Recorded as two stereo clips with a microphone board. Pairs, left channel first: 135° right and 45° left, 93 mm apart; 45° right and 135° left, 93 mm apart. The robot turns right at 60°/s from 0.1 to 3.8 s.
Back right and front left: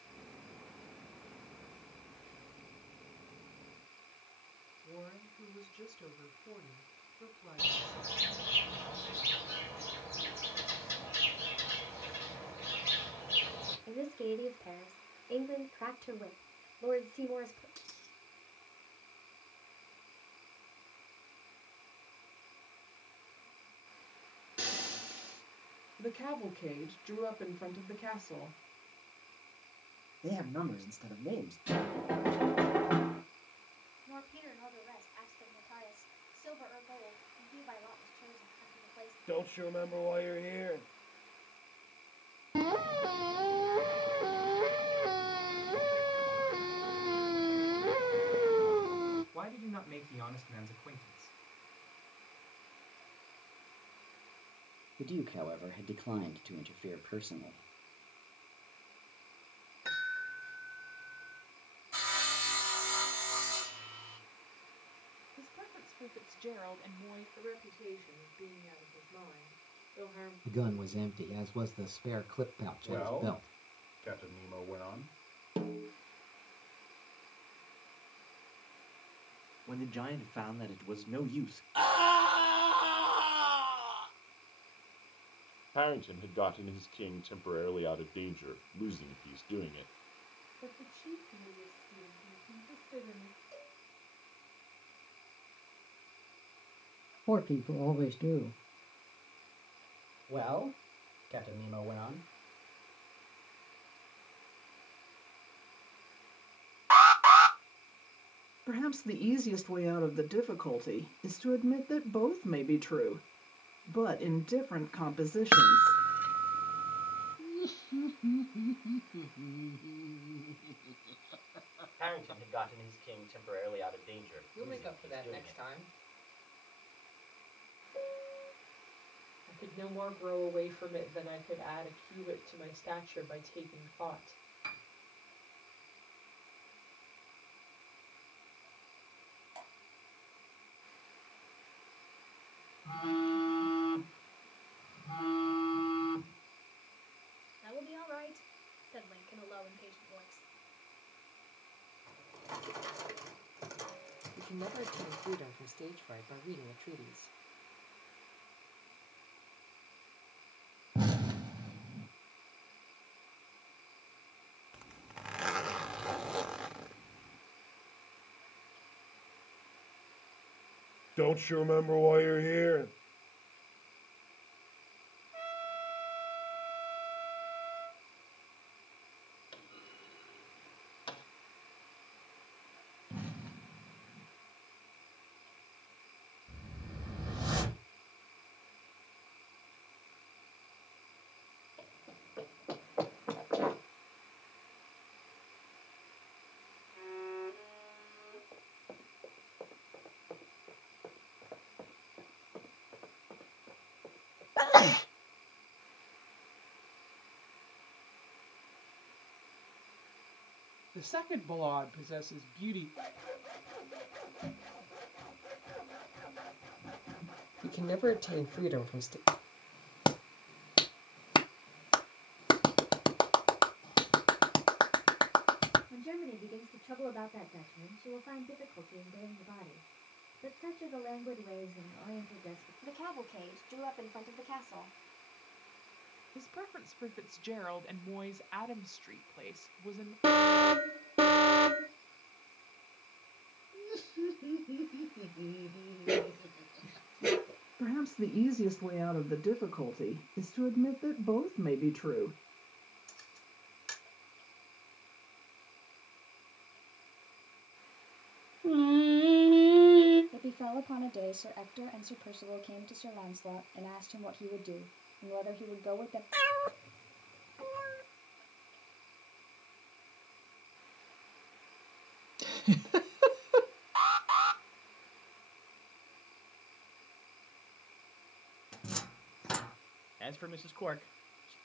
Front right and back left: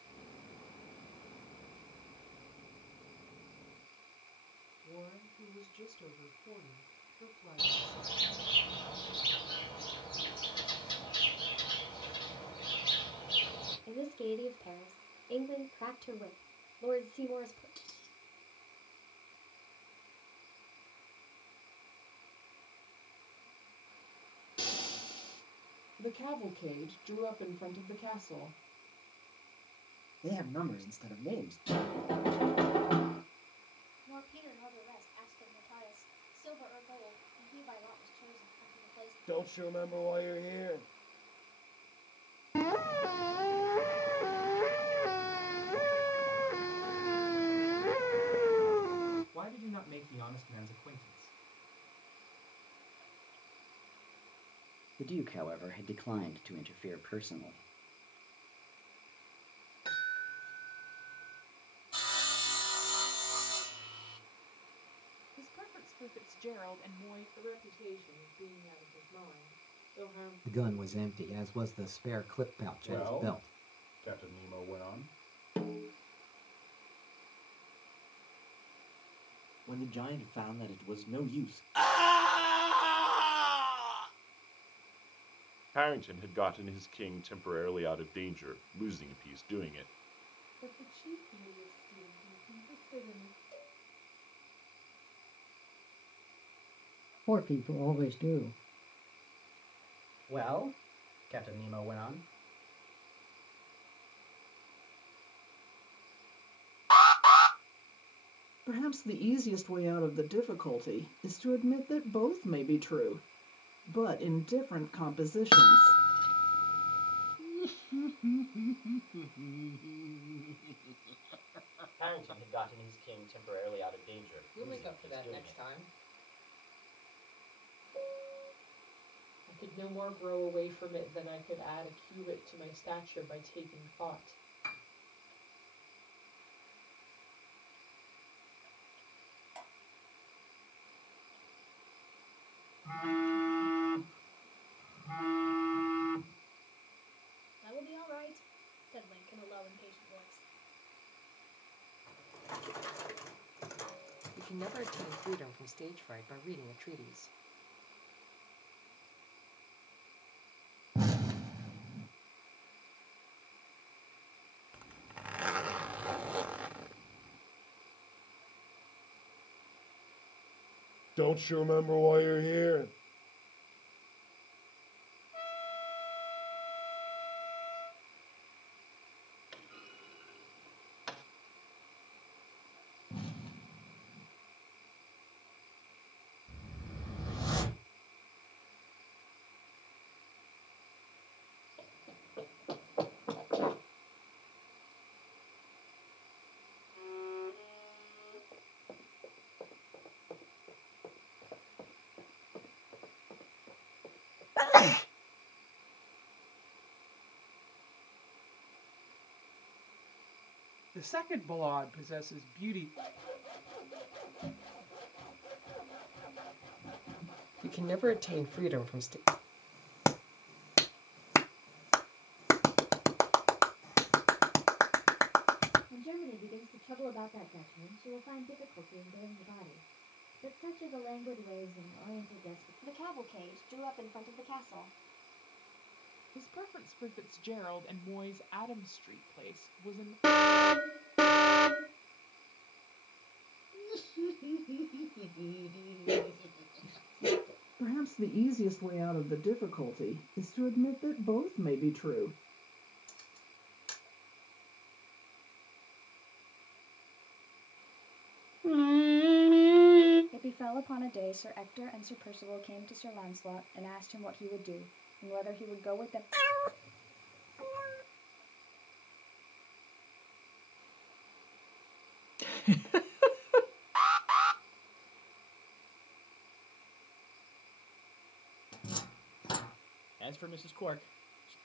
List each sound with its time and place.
4.8 s a woman speaking: 40° right, 6 m
7.6 s a bird: 15° right, 4 m
13.9 s a woman speaking: 20° right, 3.5 m
17.8 s a dropped coin: 10° right, 5.5 m
24.6 s frying: 25° right, 3 m
26.0 s a woman speaking: 55° right, 3 m
30.2 s a man speaking: 5° right, 2.5 m
31.7 s knocking: 30° right, 2.5 m
34.1 s a woman speaking: 25° right, 6 m
39.3 s a man speaking: 75° right, 0.9 m
42.5 s a squeak: 15° left, 0.7 m
49.3 s a man speaking: 45° right, 4 m
55.0 s a man speaking: 30° left, 1.3 m
59.9 s a chime: 15° right, 5.5 m
61.9 s sawing: 20° right, 5 m
65.4 s a woman speaking: 5° left, 1.7 m
67.4 s a woman speaking: 15° right, 6 m
70.5 s a man speaking: 80° left, 1.3 m
72.8 s a man speaking: 45° right, 2.5 m
75.6 s a snare drum: 25° left, 1.5 m
79.7 s a man speaking: 50° right, 1.3 m
81.8 s a scream: 40° left, 1.4 m
85.8 s a man speaking: 135° right, 0.9 m
90.6 s a woman speaking: 15° right, 5 m
93.5 s a cowbell: 15° right, 6 m
97.3 s a man speaking: 75° right, 0.8 m
100.3 s a man speaking: 55° left, 1.8 m
106.9 s an alarm: 20° right, 1.4 m
108.7 s a woman speaking: 55° right, 1.3 m
115.5 s a chime: 25° right, 0.5 m
117.4 s laughter: 100° right, 0.9 m
122.0 s a man speaking: 30° right, 6 m
124.5 s a man speaking: 35° right, 5.5 m
127.9 s a piano: 30° right, 4 m
129.5 s a woman speaking: 15° right, 4.5 m
134.6 s a piano: 5° left, 1.8 m
139.6 s dripping: 65° left, 1.8 m
142.8 s a phone buzzing: 115° right, 1.1 m
147.6 s a woman speaking: 45° right, 2.5 m
152.1 s a drawer: 5° left, 1.6 m
154.4 s a man speaking: 40° left, 1.3 m
160.9 s an explosion: 85° left, 0.9 m
164.7 s a zipper: 105° left, 0.6 m
171.2 s a man speaking: 75° right, 0.6 m
175.3 s a trumpet: 25° right, 2.0 m
179.5 s a clunk: 135° right, 0.9 m
183.1 s an explosion: 25° right, 1.1 m
186.5 s a whoosh: straight ahead, 3.5 m
191.8 s running footsteps: 20° right, 4.5 m; by 193.8 s 15° right, 3 m
196.9 s a violin: 20° right, 5.5 m
198.5 s running footsteps: 50° right, 2.5 m; by 204.5 s 15° right, 5.5 m
204.6 s a sneeze: 95° right, 0.6 m
210.9 s a woman speaking: 70° left, 1.3 m
213.0 s scissors: 45° right, 2 m
217.6 s a man speaking: 145° right, 0.9 m
219.3 s a clap: 105° right, 0.5 m
225.9 s a woman speaking: 50° right, 3.5 m
232.8 s a woman speaking: 15° right, 4 m
236.3 s a woman speaking: 45° right, 1.0 m
240.2 s an alarm: 45° left, 1.8 m
243.7 s laughter: 10° right, 4.5 m
246.1 s a dog barking: 40° right, 5.5 m
247.8 s a woman speaking: 45° right, 1.2 m
253.1 s a camera shutter: 50° right, 3.5 m
258.6 s singing: 60° left, 0.8 m
260.3 s a woman speaking: 30° left, 1.1 m
266.3 s a cat meowing: 95° left, 0.5 m
272.4 s a giggle: 15° left, 0.6 m
273.9 s an alarm: 55° left, 1.1 m
278.7 s a cupboard door: 55° right, 0.7 m
280.2 s a man speaking: 55° right, 0.8 m